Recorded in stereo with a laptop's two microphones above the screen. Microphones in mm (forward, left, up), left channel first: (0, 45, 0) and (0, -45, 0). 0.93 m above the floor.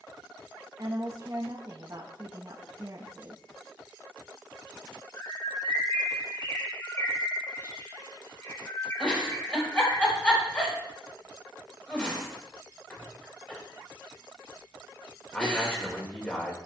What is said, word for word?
Animals care nothing about keeping up appearances. I asked her when he died.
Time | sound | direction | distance
0.8 | a woman speaking | 45° right (ahead or behind) | 1.2 m
5.2 | a bird | 35° left (ahead or behind) | 1.9 m
9.0 | a giggle | 15° left (ahead or behind) | 4 m
15.3 | a man speaking | 20° left (ahead or behind) | 4 m